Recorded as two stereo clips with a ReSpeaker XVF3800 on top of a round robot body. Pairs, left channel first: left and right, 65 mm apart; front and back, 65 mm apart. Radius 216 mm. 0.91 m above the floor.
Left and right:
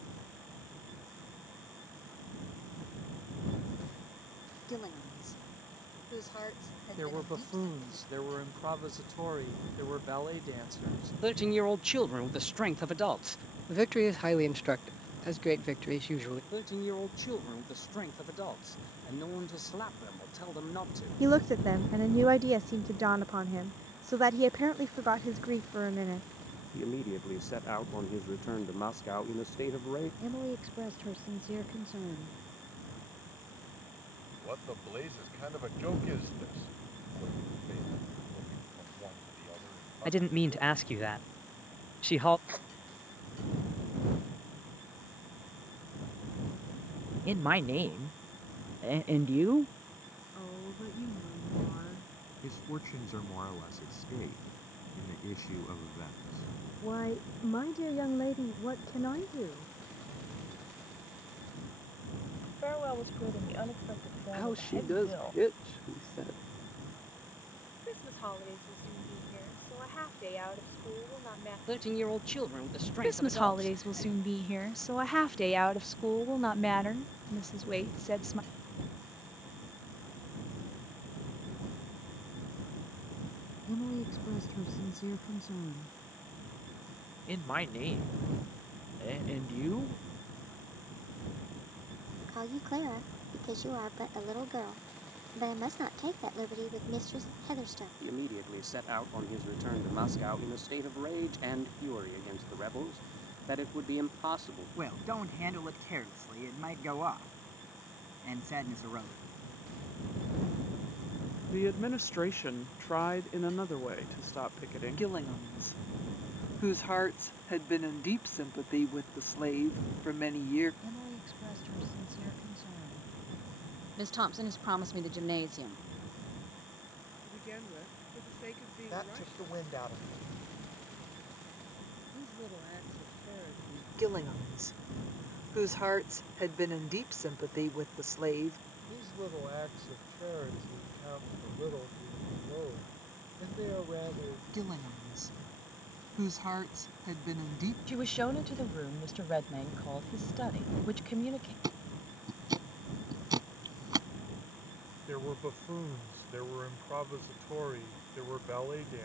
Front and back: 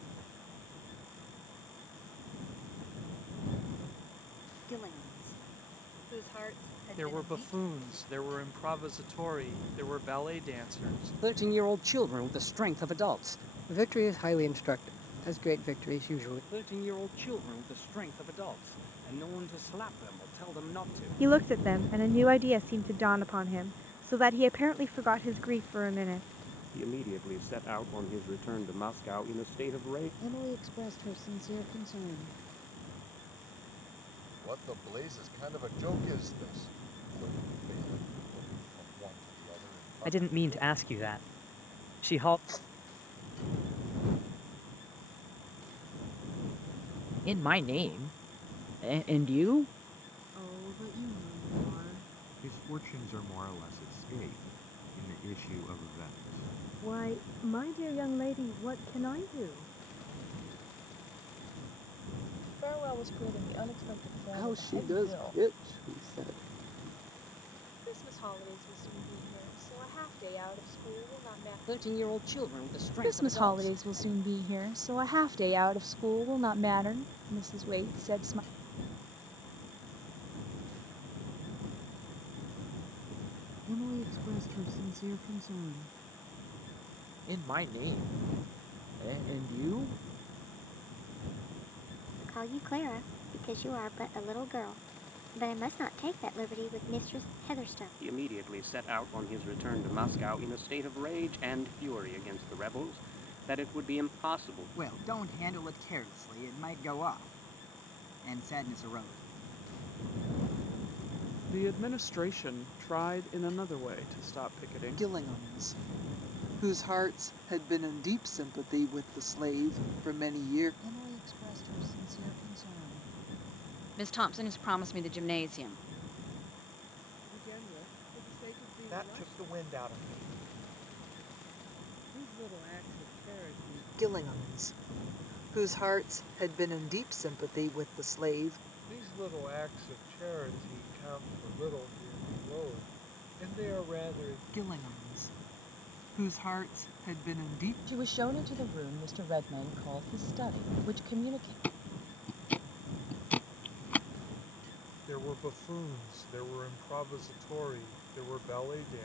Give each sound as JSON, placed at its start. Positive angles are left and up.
{"t": 4.7, "sound": "a woman speaking", "azimuth_deg": 55}
{"t": 7.0, "sound": "a man speaking", "azimuth_deg": -105}
{"t": 11.2, "sound": "a man speaking", "azimuth_deg": -170}
{"t": 13.7, "sound": "a man speaking", "azimuth_deg": 5}
{"t": 16.5, "sound": "a man speaking", "azimuth_deg": 55}
{"t": 21.2, "sound": "a woman speaking", "azimuth_deg": -120}
{"t": 26.7, "sound": "a man speaking", "azimuth_deg": 55}
{"t": 30.2, "sound": "a woman speaking", "azimuth_deg": -20}
{"t": 34.4, "sound": "a man speaking", "azimuth_deg": -155}
{"t": 40.0, "sound": "a man speaking", "azimuth_deg": 30}
{"t": 42.5, "sound": "tearing paper", "azimuth_deg": -25}
{"t": 47.2, "sound": "a man speaking", "azimuth_deg": -125}
{"t": 50.4, "sound": "a woman speaking", "azimuth_deg": 145}
{"t": 52.4, "sound": "a man speaking", "azimuth_deg": 50}
{"t": 56.8, "sound": "a woman speaking", "azimuth_deg": 55}
{"t": 62.4, "sound": "a woman speaking", "azimuth_deg": 30}
{"t": 64.3, "sound": "a woman speaking", "azimuth_deg": 165}
{"t": 67.9, "sound": "a woman speaking", "azimuth_deg": 25}
{"t": 71.7, "sound": "a man speaking", "azimuth_deg": 10}
{"t": 73.0, "sound": "a woman speaking", "azimuth_deg": 175}
{"t": 83.7, "sound": "a woman speaking", "azimuth_deg": 135}
{"t": 87.3, "sound": "a man speaking", "azimuth_deg": 160}
{"t": 92.2, "sound": "a woman speaking", "azimuth_deg": -65}
{"t": 98.0, "sound": "a man speaking", "azimuth_deg": -115}
{"t": 104.8, "sound": "a man speaking", "azimuth_deg": -40}
{"t": 111.5, "sound": "a woman speaking", "azimuth_deg": 35}
{"t": 115.0, "sound": "a woman speaking", "azimuth_deg": 150}
{"t": 120.8, "sound": "a woman speaking", "azimuth_deg": -165}
{"t": 124.0, "sound": "a woman speaking", "azimuth_deg": -80}
{"t": 127.2, "sound": "a woman speaking", "azimuth_deg": 10}
{"t": 128.9, "sound": "a man speaking", "azimuth_deg": 125}
{"t": 132.1, "sound": "a man speaking", "azimuth_deg": -125}
{"t": 134.0, "sound": "a woman speaking", "azimuth_deg": -140}
{"t": 138.9, "sound": "a man speaking", "azimuth_deg": -110}
{"t": 144.5, "sound": "a woman speaking", "azimuth_deg": -60}
{"t": 147.9, "sound": "a woman speaking", "azimuth_deg": 170}
{"t": 151.6, "sound": "ticking", "azimuth_deg": -70}
{"t": 155.1, "sound": "a man speaking", "azimuth_deg": -30}